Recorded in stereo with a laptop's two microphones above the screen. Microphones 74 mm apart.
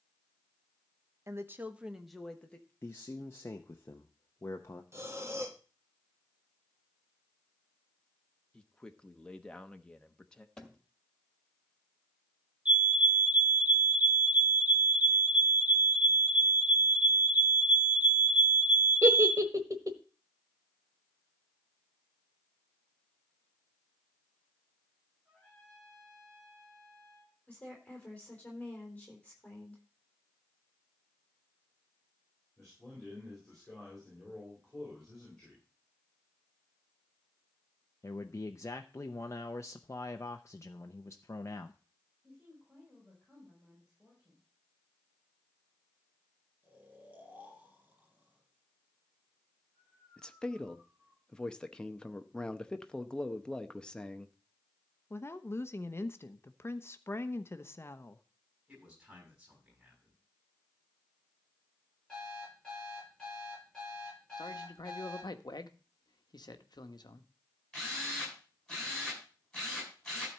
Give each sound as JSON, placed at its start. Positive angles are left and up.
{"t": 1.3, "sound": "a woman speaking", "side_deg": -40, "distance_m": 0.9}
{"t": 2.8, "sound": "a man speaking", "side_deg": 35, "distance_m": 0.7}
{"t": 4.9, "sound": "breathing", "side_deg": -40, "distance_m": 1.1}
{"t": 8.5, "sound": "a man speaking", "side_deg": 10, "distance_m": 1.0}
{"t": 10.6, "sound": "a thud", "side_deg": 10, "distance_m": 1.8}
{"t": 12.7, "sound": "a fire alarm", "side_deg": -15, "distance_m": 2.0}
{"t": 19.0, "sound": "a giggle", "side_deg": -45, "distance_m": 1.2}
{"t": 25.2, "sound": "a trumpet", "side_deg": 15, "distance_m": 6.5}
{"t": 27.5, "sound": "a woman speaking", "side_deg": 15, "distance_m": 3.5}
{"t": 32.6, "sound": "a man speaking", "side_deg": 10, "distance_m": 4.5}
{"t": 38.0, "sound": "a man speaking", "side_deg": 40, "distance_m": 0.6}
{"t": 42.2, "sound": "a woman speaking", "side_deg": -10, "distance_m": 4.5}
{"t": 46.6, "sound": "snoring", "side_deg": -20, "distance_m": 5.5}
{"t": 50.2, "sound": "a man speaking", "side_deg": 10, "distance_m": 0.6}
{"t": 55.1, "sound": "a woman speaking", "side_deg": 35, "distance_m": 0.9}
{"t": 58.7, "sound": "a man speaking", "side_deg": -10, "distance_m": 5.5}
{"t": 62.1, "sound": "an alarm clock", "side_deg": 5, "distance_m": 7.0}
{"t": 64.4, "sound": "a man speaking", "side_deg": 65, "distance_m": 1.0}
{"t": 67.7, "sound": "a drill", "side_deg": 10, "distance_m": 7.0}